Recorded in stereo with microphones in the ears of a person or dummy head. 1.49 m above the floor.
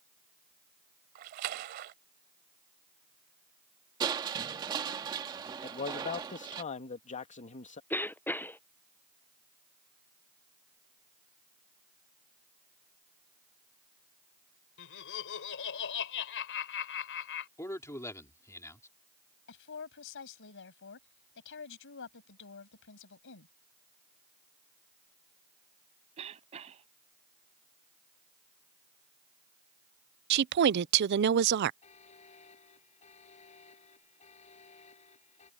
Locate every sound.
1.1 s a splash: 45° right (ahead or behind)
4.0 s crushing: 25° right (ahead or behind)
5.6 s a man speaking: 35° left (ahead or behind)
7.9 s a cough: 10° left (ahead or behind)
14.8 s laughter: 65° left (ahead or behind)
17.6 s a man speaking: 15° left (ahead or behind)
19.5 s a woman speaking: 65° left (ahead or behind)
26.2 s a cough: 35° right (ahead or behind)
30.3 s a woman speaking: 60° right (ahead or behind)
31.8 s a buzzer: 35° left (ahead or behind)